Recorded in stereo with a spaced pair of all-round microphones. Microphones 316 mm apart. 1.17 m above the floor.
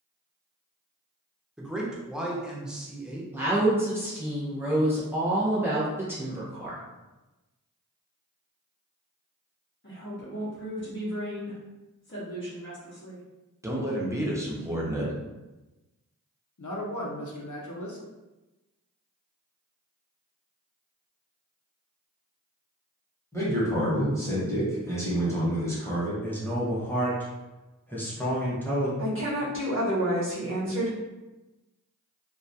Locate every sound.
1.6 s a man speaking: centre (ahead or behind), 0.5 m
3.3 s a woman speaking: 5° right (ahead or behind), 0.6 m
9.8 s a woman speaking: 35° left (ahead or behind), 0.6 m
13.6 s a man speaking: 10° right (ahead or behind), 0.5 m
16.6 s a man speaking: 60° left (ahead or behind), 0.6 m
23.3 s a man speaking: 10° left (ahead or behind), 1.2 m
26.2 s a man speaking: 5° left (ahead or behind), 0.7 m
29.0 s a woman speaking: 40° right (ahead or behind), 1.1 m